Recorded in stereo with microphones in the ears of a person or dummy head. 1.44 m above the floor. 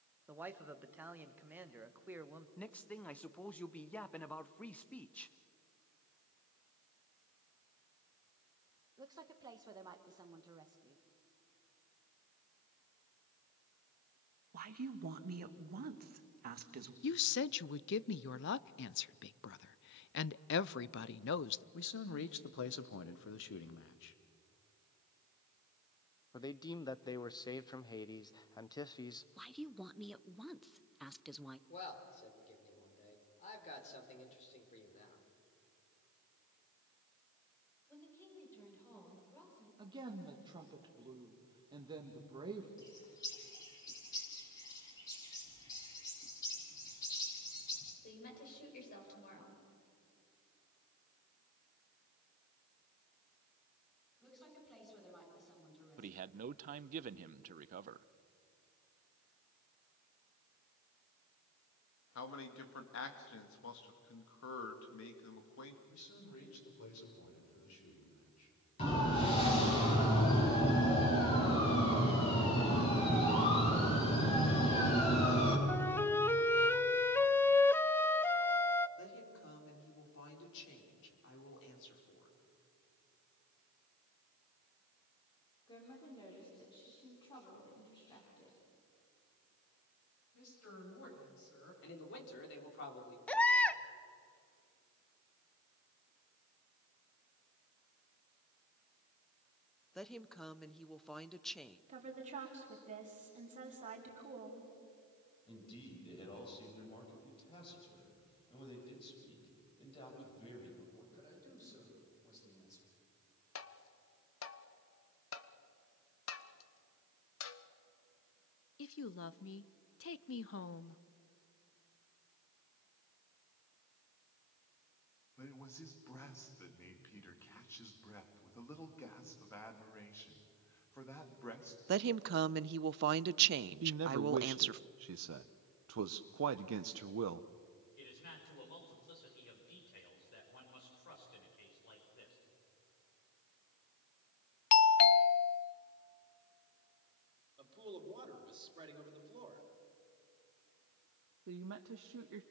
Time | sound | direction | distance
0.3 | a man speaking | 10° right (ahead or behind) | 1.4 m
2.6 | a man speaking | 5° left (ahead or behind) | 0.7 m
9.0 | a woman speaking | 20° right (ahead or behind) | 1.4 m
14.5 | a woman speaking | 50° right (ahead or behind) | 1.5 m
17.0 | a woman speaking | 60° left (ahead or behind) | 0.6 m
21.7 | a man speaking | 70° left (ahead or behind) | 1.0 m
26.3 | a man speaking | 20° left (ahead or behind) | 0.6 m
29.4 | a woman speaking | centre (ahead or behind) | 0.7 m
31.7 | a man speaking | 40° left (ahead or behind) | 4 m
37.9 | a woman speaking | 15° left (ahead or behind) | 6 m
39.8 | a woman speaking | 25° right (ahead or behind) | 2.0 m
42.8 | a bird | 20° left (ahead or behind) | 6 m
48.0 | a woman speaking | 50° left (ahead or behind) | 7.5 m
54.2 | a woman speaking | 5° left (ahead or behind) | 9.5 m
56.0 | a man speaking | 40° right (ahead or behind) | 0.5 m
62.1 | a man speaking | 80° left | 2.5 m
65.9 | a man speaking | 85° left | 6.5 m
68.8 | a siren | 35° left (ahead or behind) | 9.5 m
75.7 | a flute | 10° left (ahead or behind) | 0.7 m
79.0 | a woman speaking | 75° left (ahead or behind) | 4.5 m
85.7 | a woman speaking | 25° left (ahead or behind) | 4.5 m
90.3 | a woman speaking | 90° left | 8.5 m
91.8 | a man speaking | 65° left (ahead or behind) | 4 m
93.3 | a baby crying | 10° left (ahead or behind) | 1.0 m
100.0 | a woman speaking | centre (ahead or behind) | 0.8 m
101.9 | a woman speaking | 40° right (ahead or behind) | 4 m
105.5 | a man speaking | 30° left (ahead or behind) | 7 m
110.9 | a man speaking | 20° left (ahead or behind) | 7.5 m
113.5 | tapping | 70° left (ahead or behind) | 1.2 m
118.8 | a woman speaking | 65° left (ahead or behind) | 0.7 m
125.4 | a man speaking | 15° left (ahead or behind) | 3 m
131.9 | a woman speaking | 55° right (ahead or behind) | 0.6 m
133.8 | a man speaking | 80° right | 0.6 m
138.0 | a man speaking | 55° left (ahead or behind) | 5.5 m
144.7 | a doorbell | 85° left | 0.6 m
147.6 | a man speaking | 25° right (ahead or behind) | 3.5 m
151.5 | a woman speaking | 70° right (ahead or behind) | 1.0 m